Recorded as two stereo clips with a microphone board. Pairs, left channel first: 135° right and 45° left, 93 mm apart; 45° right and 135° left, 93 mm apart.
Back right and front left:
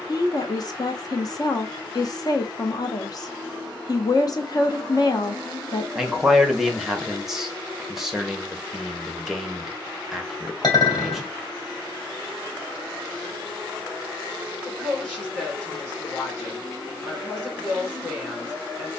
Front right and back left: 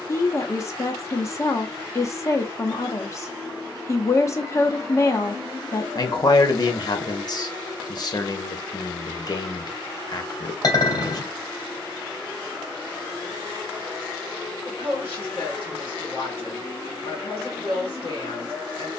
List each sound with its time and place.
0.1 s a woman speaking: 95° right, 0.9 m
6.0 s a man speaking: 40° right, 0.9 m
10.6 s a clink: 85° right, 2.0 m
14.7 s a woman speaking: 50° right, 3 m